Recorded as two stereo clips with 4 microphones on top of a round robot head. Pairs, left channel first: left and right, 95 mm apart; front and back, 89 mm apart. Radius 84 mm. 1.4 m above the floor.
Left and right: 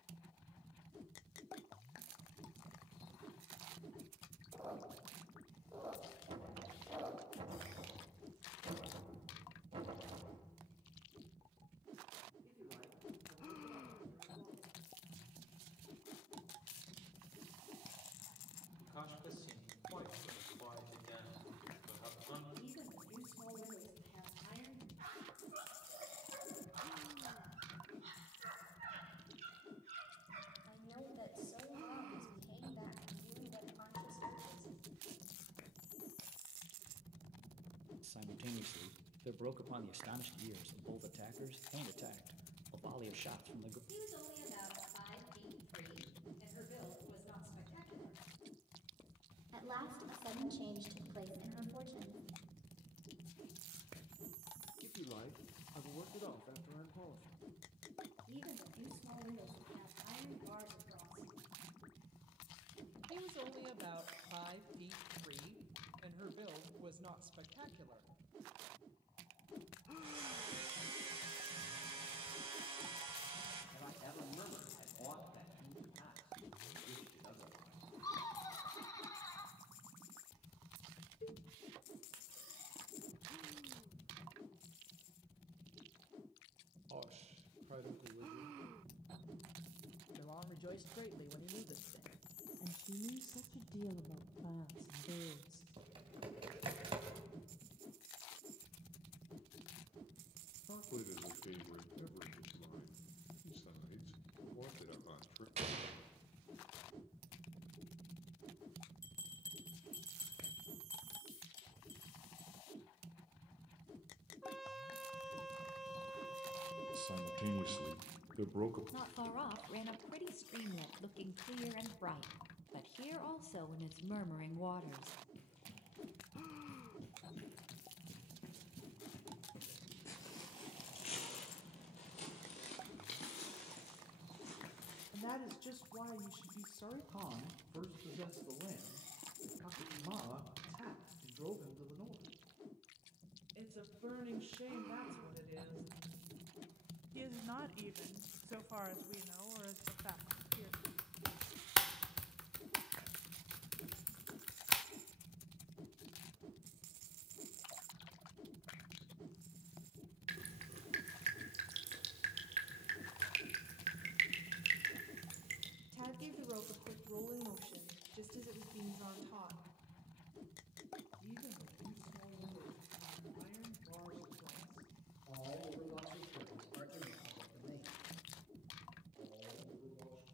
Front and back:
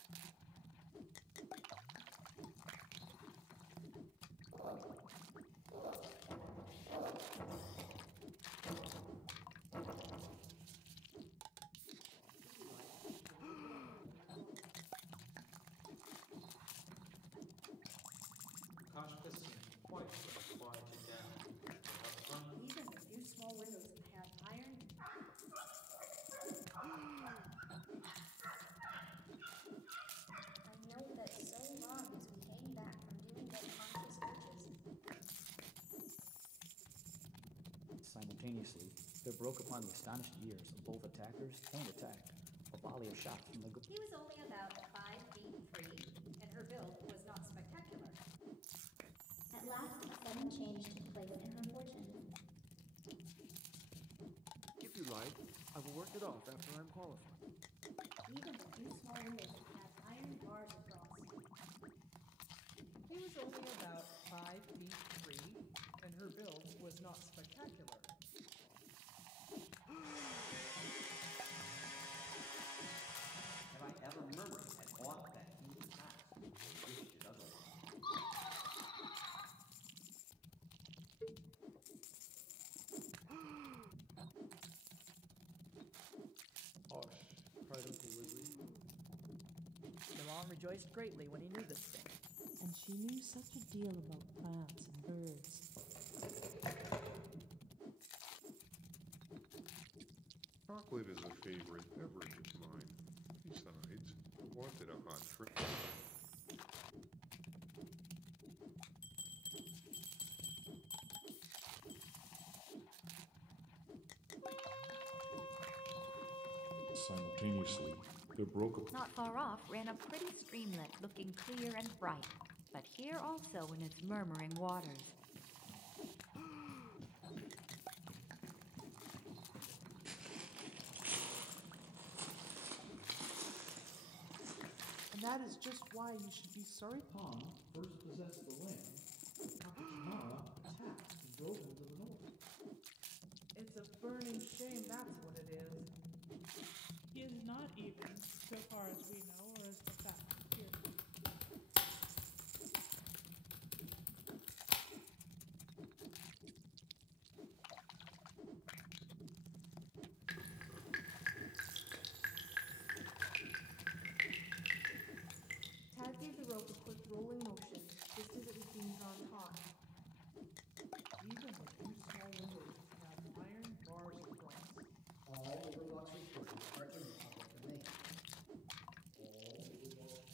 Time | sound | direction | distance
4.5 | a squeak | 165° right | 3 m
6.3 | knocking | 75° right | 7.5 m
12.4 | a man speaking | 160° right | 5 m
18.8 | a man speaking | 45° left | 5.5 m
22.6 | a woman speaking | 120° left | 3.5 m
25.0 | a squeak | 105° right | 4 m
30.7 | a woman speaking | 50° left | 8.5 m
33.9 | frying | 100° left | 5.5 m
38.0 | a man speaking | 110° right | 1.1 m
43.9 | a woman speaking | 115° left | 4.5 m
49.5 | a woman speaking | 50° right | 5 m
54.8 | a man speaking | 110° left | 1.3 m
58.3 | a woman speaking | 105° right | 3 m
63.1 | a woman speaking | 60° right | 1.7 m
69.9 | a blender | 65° right | 5 m
73.7 | a man speaking | 65° left | 3 m
78.0 | laughter | 35° left | 3 m
81.2 | a cowbell | 80° left | 0.5 m
86.9 | a man speaking | 100° right | 1.2 m
90.2 | a man speaking | 120° left | 0.7 m
92.6 | a woman speaking | 150° left | 0.7 m
95.8 | typing on a keyboard | 60° right | 2.5 m
100.7 | a man speaking | 105° left | 1.8 m
105.6 | an explosion | 100° right | 1.8 m
109.0 | a bell | 35° left | 6 m
114.4 | a trumpet | straight ahead | 0.9 m
117.0 | a man speaking | 140° right | 1.3 m
118.9 | a woman speaking | 75° left | 1.1 m
125.3 | running footsteps | 115° left | 3 m
130.1 | footsteps | 105° left | 1.4 m
135.1 | a woman speaking | 140° left | 1.0 m
137.1 | a man speaking | 25° right | 1.9 m
143.6 | a woman speaking | 110° right | 2.5 m
147.1 | a woman speaking | 25° right | 1.1 m
149.9 | typing on a keyboard | 5° left | 0.7 m
160.3 | dripping | 95° right | 1.5 m
165.9 | a woman speaking | 70° right | 2 m
171.2 | a woman speaking | 105° left | 2.5 m
175.3 | a man speaking | 45° left | 7.5 m
179.2 | a man speaking | 175° right | 8 m